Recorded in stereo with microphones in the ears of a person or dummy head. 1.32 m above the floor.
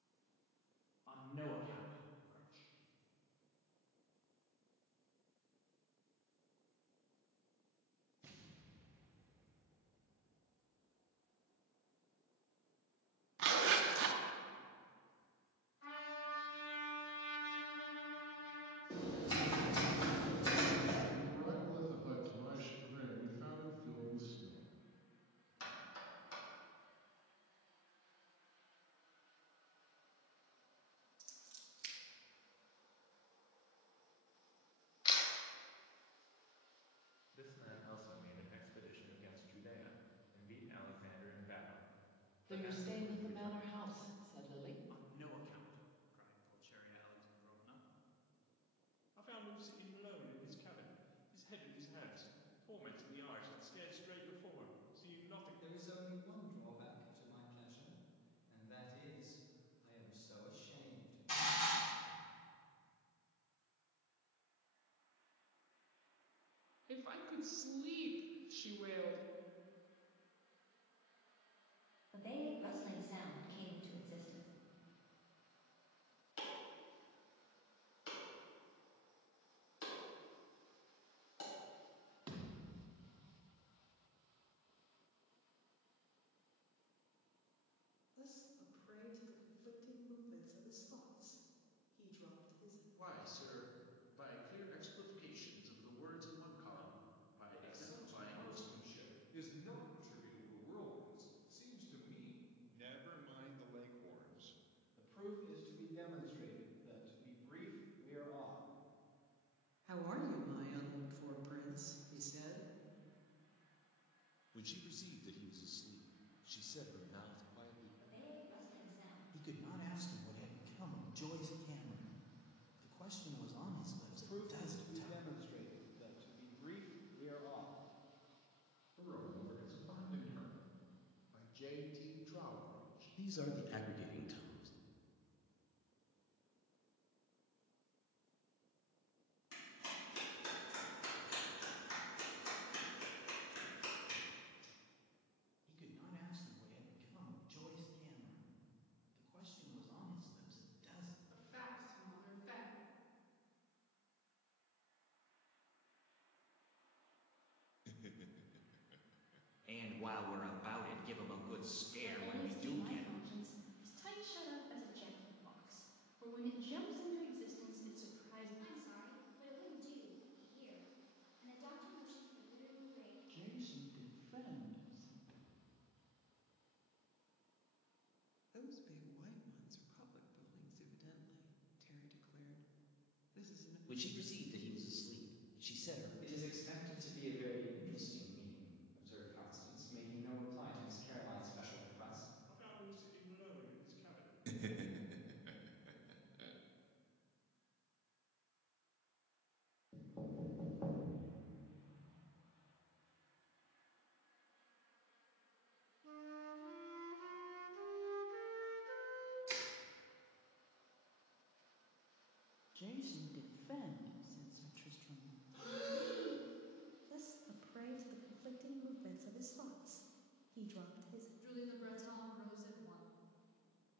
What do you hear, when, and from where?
1.1 s a man speaking: 30° left (ahead or behind), 1.0 m
2.5 s whispering: 50° left (ahead or behind), 2 m
8.2 s an explosion: 10° right (ahead or behind), 0.6 m
13.4 s a zipper: 55° right (ahead or behind), 0.7 m
15.8 s a trumpet: 55° left (ahead or behind), 2.5 m
18.9 s typing on a keyboard: 20° left (ahead or behind), 1.2 m
21.1 s a man speaking: 80° right, 1.5 m
25.6 s knocking: 90° left, 2 m
31.2 s scissors: 40° right (ahead or behind), 0.8 m
35.0 s a camera shutter: 30° left (ahead or behind), 0.7 m
37.3 s a man speaking: 40° left (ahead or behind), 0.9 m
42.5 s a woman speaking: 5° left (ahead or behind), 1.3 m
44.9 s a man speaking: 75° left (ahead or behind), 1.0 m
49.2 s a man speaking: 20° left (ahead or behind), 0.9 m
55.6 s a man speaking: 65° left (ahead or behind), 1.5 m
61.3 s dishes clattering: 35° left (ahead or behind), 1.5 m
66.9 s a woman speaking: 75° right (ahead or behind), 0.8 m
72.1 s a woman speaking: 20° left (ahead or behind), 1.6 m
76.4 s chopping: 70° left (ahead or behind), 2.5 m
82.3 s a thud: 20° right (ahead or behind), 1.3 m
88.2 s a woman speaking: 80° left, 1.9 m
93.0 s a man speaking: 85° left, 1.3 m
97.6 s a man speaking: 70° left (ahead or behind), 1.0 m
102.7 s a man speaking: 35° right (ahead or behind), 0.7 m
105.0 s a man speaking: 10° left (ahead or behind), 2.0 m
109.9 s a woman speaking: 70° right (ahead or behind), 0.9 m
114.5 s a man speaking: 25° left (ahead or behind), 0.5 m
118.0 s a woman speaking: 55° left (ahead or behind), 2.5 m
119.3 s a man speaking: 20° left (ahead or behind), 0.6 m
124.1 s a man speaking: 30° left (ahead or behind), 0.7 m
129.0 s a man speaking: 40° left (ahead or behind), 1.6 m
131.3 s a man speaking: 75° left (ahead or behind), 0.8 m
133.2 s a man speaking: 65° left (ahead or behind), 0.6 m
139.5 s a clap: 80° left, 2.5 m
145.7 s a man speaking: 5° right (ahead or behind), 1.3 m
151.3 s a woman speaking: 65° left (ahead or behind), 2.5 m
157.9 s laughter: 45° left (ahead or behind), 0.5 m
159.7 s a man speaking: 10° left (ahead or behind), 0.8 m
162.0 s a woman speaking: 10° left (ahead or behind), 1.2 m
168.6 s a woman speaking: 50° left (ahead or behind), 2 m
173.3 s a woman speaking: 40° right (ahead or behind), 0.9 m
175.3 s a cupboard door: centre (ahead or behind), 1.4 m
178.5 s a woman speaking: 60° left (ahead or behind), 0.8 m
183.9 s a man speaking: 45° left (ahead or behind), 0.8 m
186.2 s a man speaking: 55° left (ahead or behind), 2 m
192.5 s a man speaking: 85° left, 2 m
194.5 s laughter: 65° right (ahead or behind), 0.8 m
199.9 s knocking: 10° left (ahead or behind), 1.5 m
206.0 s a flute: 50° right (ahead or behind), 0.5 m
209.5 s crushing: 15° right (ahead or behind), 1.0 m
212.8 s a woman speaking: 10° left (ahead or behind), 0.5 m
215.5 s breathing: 25° left (ahead or behind), 1.2 m
217.1 s a woman speaking: 45° right (ahead or behind), 0.5 m
221.4 s a woman speaking: 70° left (ahead or behind), 1.2 m